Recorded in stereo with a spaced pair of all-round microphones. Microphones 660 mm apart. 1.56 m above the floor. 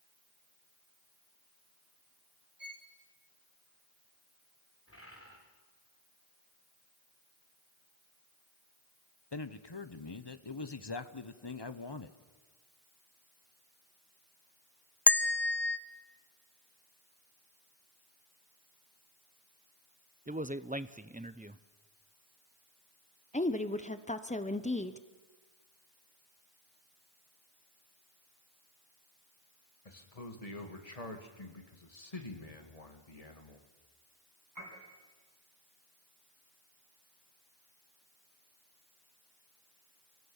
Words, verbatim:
Then it occurred to me that it was exactly the thing I wanted. It was a lengthy interview. Anybody would have thought so indeed. I suppose they overcharged you because a city man wanted the animal.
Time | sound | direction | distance
2.6 | a violin | 75° right (ahead or behind) | 2.5 m
4.9 | a bird | 20° left (ahead or behind) | 4 m
9.3 | a man speaking | 40° left (ahead or behind) | 1.1 m
15.1 | a bell | 40° left (ahead or behind) | 0.5 m
20.3 | a man speaking | 10° right (ahead or behind) | 0.7 m
23.3 | a woman speaking | 10° left (ahead or behind) | 0.7 m
29.9 | a man speaking | 65° left (ahead or behind) | 2.5 m
34.6 | a piano | 25° right (ahead or behind) | 5.5 m